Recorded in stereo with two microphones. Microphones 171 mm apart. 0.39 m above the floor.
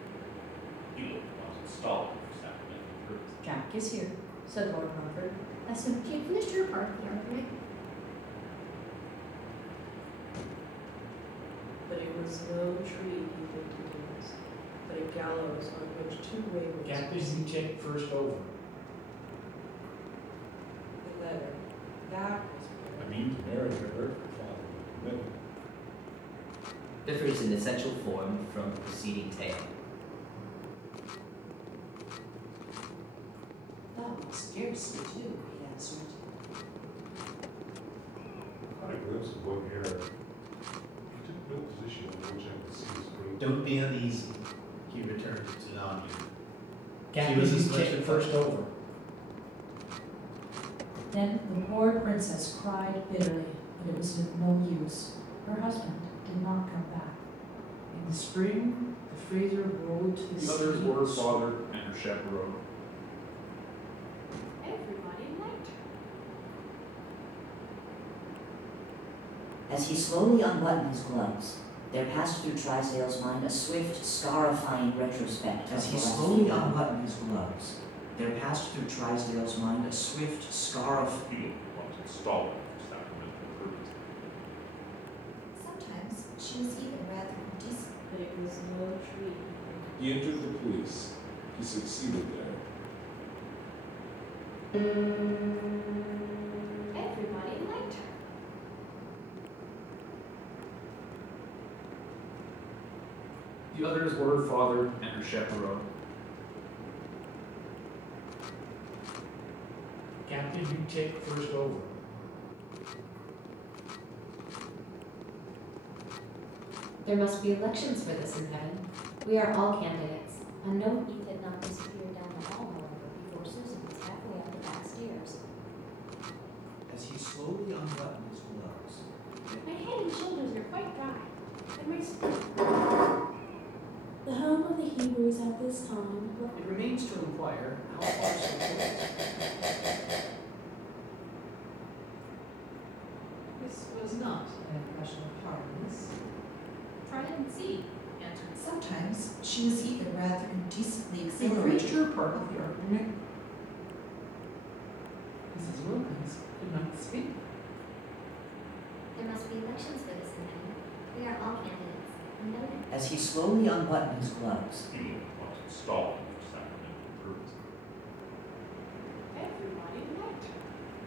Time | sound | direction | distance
1.0 | a man speaking | 55° left (ahead or behind) | 1.6 m
3.4 | a woman speaking | 5° right (ahead or behind) | 1.2 m
6.0 | a woman speaking | 20° right (ahead or behind) | 0.8 m
11.9 | a woman speaking | 20° left (ahead or behind) | 0.7 m
16.9 | a man speaking | 40° left (ahead or behind) | 1.6 m
21.0 | a woman speaking | 15° right (ahead or behind) | 0.9 m
23.0 | a man speaking | 5° left (ahead or behind) | 1.0 m
27.1 | a man speaking | 10° left (ahead or behind) | 1.5 m
34.0 | a woman speaking | 35° left (ahead or behind) | 1.8 m
38.6 | a man speaking | 20° left (ahead or behind) | 1.7 m
43.4 | a man speaking | 35° left (ahead or behind) | 1.3 m
47.1 | a man speaking | 5° left (ahead or behind) | 1.0 m
51.1 | a woman speaking | 55° left (ahead or behind) | 1.9 m
57.9 | a woman speaking | 10° right (ahead or behind) | 1.5 m
60.4 | a man speaking | 20° left (ahead or behind) | 1.3 m
64.6 | a woman speaking | 10° right (ahead or behind) | 0.9 m
69.7 | a man speaking | 20° left (ahead or behind) | 0.9 m
75.7 | a man speaking | 10° left (ahead or behind) | 1.8 m
81.3 | a man speaking | 25° left (ahead or behind) | 0.8 m
85.5 | a woman speaking | 35° left (ahead or behind) | 1.2 m
88.1 | a woman speaking | 15° right (ahead or behind) | 1.3 m
90.0 | a man speaking | 25° left (ahead or behind) | 2.0 m
94.7 | a piano | 70° left (ahead or behind) | 0.6 m
96.9 | a woman speaking | 5° left (ahead or behind) | 1.3 m
103.7 | a man speaking | 10° left (ahead or behind) | 1.5 m
110.3 | a man speaking | 35° left (ahead or behind) | 1.7 m
117.1 | a woman speaking | 35° right (ahead or behind) | 1.4 m
121.1 | a woman speaking | 30° left (ahead or behind) | 0.8 m
126.9 | a man speaking | 10° right (ahead or behind) | 1.2 m
129.7 | a woman speaking | 25° right (ahead or behind) | 1.0 m
132.2 | dishes clattering | 35° left (ahead or behind) | 1.3 m
134.3 | a woman speaking | 30° right (ahead or behind) | 0.8 m
136.6 | a man speaking | 15° left (ahead or behind) | 0.8 m
138.0 | a squeak | 35° left (ahead or behind) | 1.4 m
143.6 | a woman speaking | 50° left (ahead or behind) | 1.5 m
147.1 | a woman speaking | 15° left (ahead or behind) | 1.6 m
148.6 | a woman speaking | 40° left (ahead or behind) | 1.7 m
151.4 | a woman speaking | 15° left (ahead or behind) | 0.9 m
155.5 | a woman speaking | 10° left (ahead or behind) | 1.0 m
159.2 | a woman speaking | 35° left (ahead or behind) | 2.0 m
162.9 | a man speaking | 25° left (ahead or behind) | 1.4 m
164.9 | a man speaking | 35° left (ahead or behind) | 1.4 m
169.3 | a woman speaking | 20° left (ahead or behind) | 0.8 m